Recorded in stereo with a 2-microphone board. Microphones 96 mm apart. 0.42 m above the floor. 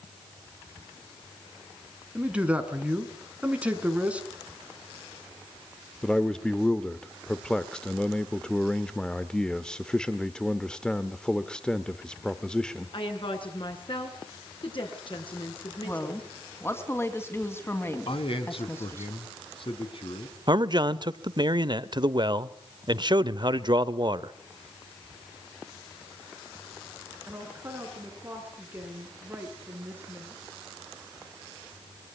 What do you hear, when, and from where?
2.1 s a man speaking: 10° right (ahead or behind), 4 m
6.0 s a man speaking: 10° left (ahead or behind), 1.2 m
12.9 s a woman speaking: 55° left (ahead or behind), 6.5 m
15.8 s a woman speaking: 20° left (ahead or behind), 3 m
18.1 s a man speaking: 60° left (ahead or behind), 3.5 m
20.5 s a man speaking: 45° right (ahead or behind), 1.1 m
27.3 s a woman speaking: 15° right (ahead or behind), 6 m